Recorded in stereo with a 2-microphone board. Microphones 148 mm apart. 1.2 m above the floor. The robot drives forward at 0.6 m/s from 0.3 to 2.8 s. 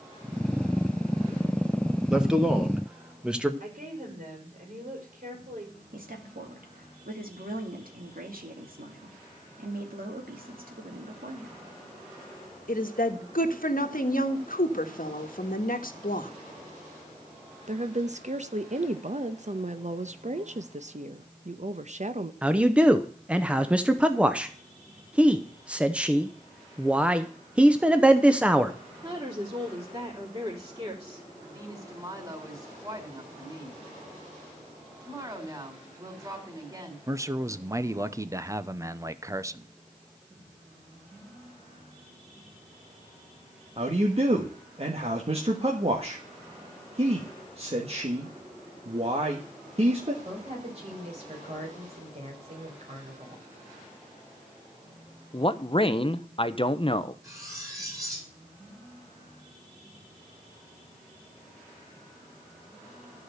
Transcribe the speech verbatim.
Left alone, Mister I gave him them, and he looked carefully. He stepped forward, with his brilliant, ingratiating smile, and made low obeisance to the women before him. It is that good-for-nothing young Cooper fellow from the next block. There have been scarcely any buds on my lowest branches this year. You overshadow me. How do you do? And how's Mister Pugwash? He, said she. Why, he's been abed this hour. Ladders as old as that are very scarce. Venus de Milo is quite enough for me. Tomorrow now, we'll drop in again. Mercer was mighty lucky to have a man like Carson. How do you do? And how's Mister Pugwash? He, said she. Why, he's been... Both have a genius for gardens and dancing and carnival. What rain, I don't know.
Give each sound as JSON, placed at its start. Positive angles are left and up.
{"t": 2.1, "sound": "a man speaking", "side_deg": -5, "distance_m": 1.5}
{"t": 3.6, "sound": "a woman speaking", "side_deg": -60, "distance_m": 5.0}
{"t": 5.9, "sound": "a woman speaking", "side_deg": -80, "distance_m": 2.5}
{"t": 12.7, "sound": "a woman speaking", "side_deg": 70, "distance_m": 1.5}
{"t": 17.7, "sound": "a woman speaking", "side_deg": -55, "distance_m": 0.8}
{"t": 22.4, "sound": "a man speaking", "side_deg": -5, "distance_m": 0.7}
{"t": 29.0, "sound": "a woman speaking", "side_deg": -25, "distance_m": 3.0}
{"t": 31.4, "sound": "a woman speaking", "side_deg": -25, "distance_m": 3.5}
{"t": 37.1, "sound": "a man speaking", "side_deg": -20, "distance_m": 0.7}
{"t": 43.8, "sound": "a man speaking", "side_deg": -45, "distance_m": 1.4}
{"t": 50.2, "sound": "a woman speaking", "side_deg": -45, "distance_m": 4.5}
{"t": 55.3, "sound": "a man speaking", "side_deg": 40, "distance_m": 0.7}
{"t": 57.2, "sound": "cutlery clinking", "side_deg": -20, "distance_m": 5.5}